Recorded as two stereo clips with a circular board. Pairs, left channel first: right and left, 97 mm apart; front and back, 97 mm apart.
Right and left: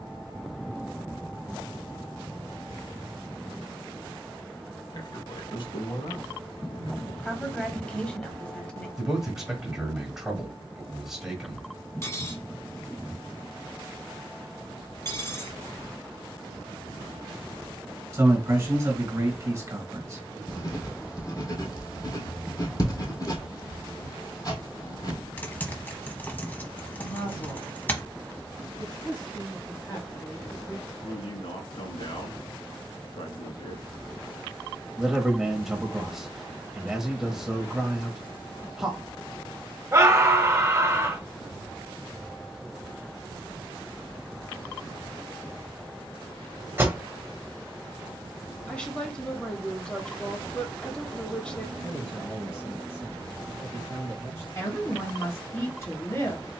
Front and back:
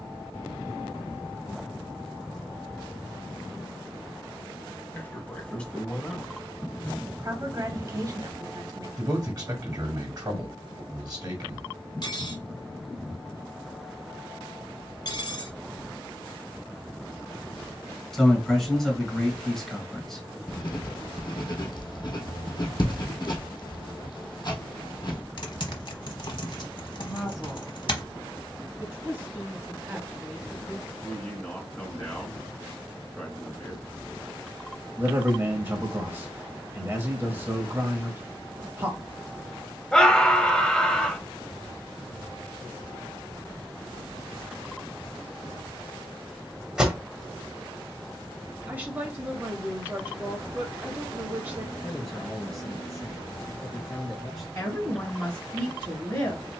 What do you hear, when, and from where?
4.9 s a man speaking: 60° right, 1.7 m; by 7.0 s 95° right, 2.5 m
7.1 s a woman speaking: 165° right, 1.2 m
9.0 s a man speaking: 170° left, 1.5 m
12.0 s cutlery clinking: 35° right, 1.5 m
18.1 s a man speaking: 80° left, 1.7 m
20.5 s writing: 40° right, 1.5 m
25.4 s typing on a keyboard: 25° right, 1.0 m
27.0 s a woman speaking: 95° right, 3 m
28.8 s a man speaking: 115° right, 1.9 m
31.0 s a man speaking: 80° right, 2.5 m
35.0 s a man speaking: 165° left, 1.1 m
39.9 s a scream: 75° left, 1.1 m
46.8 s an alarm: 110° left, 1.2 m
48.7 s a woman speaking: 150° right, 1.2 m
51.8 s a man speaking: 90° right, 1.8 m
54.5 s a woman speaking: 60° right, 2 m